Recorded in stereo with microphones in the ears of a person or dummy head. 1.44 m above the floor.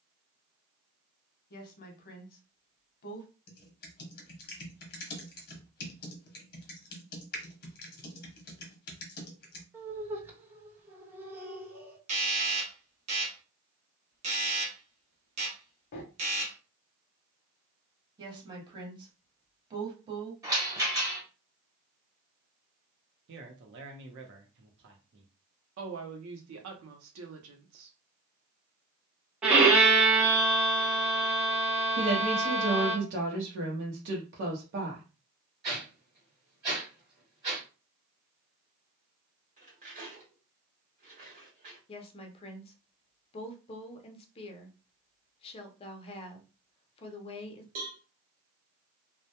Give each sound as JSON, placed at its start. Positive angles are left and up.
{"t": 1.5, "sound": "a woman speaking", "side_deg": 55, "distance_m": 0.8}
{"t": 3.5, "sound": "typing on a keyboard", "side_deg": 55, "distance_m": 0.8}
{"t": 9.7, "sound": "laughter", "side_deg": -10, "distance_m": 1.0}
{"t": 12.1, "sound": "a doorbell", "side_deg": -40, "distance_m": 0.9}
{"t": 15.9, "sound": "breathing", "side_deg": 55, "distance_m": 0.5}
{"t": 18.2, "sound": "a woman speaking", "side_deg": -25, "distance_m": 1.2}
{"t": 20.4, "sound": "a rattle", "side_deg": -15, "distance_m": 1.4}
{"t": 23.3, "sound": "a man speaking", "side_deg": -70, "distance_m": 0.7}
{"t": 25.8, "sound": "a woman speaking", "side_deg": -80, "distance_m": 0.6}
{"t": 29.4, "sound": "a violin", "side_deg": -5, "distance_m": 0.6}
{"t": 32.0, "sound": "a woman speaking", "side_deg": -65, "distance_m": 0.7}
{"t": 35.6, "sound": "a whoosh", "side_deg": -25, "distance_m": 1.3}
{"t": 39.6, "sound": "cutlery clinking", "side_deg": -45, "distance_m": 1.4}
{"t": 41.9, "sound": "a woman speaking", "side_deg": 30, "distance_m": 0.6}
{"t": 47.8, "sound": "a cowbell", "side_deg": -35, "distance_m": 1.0}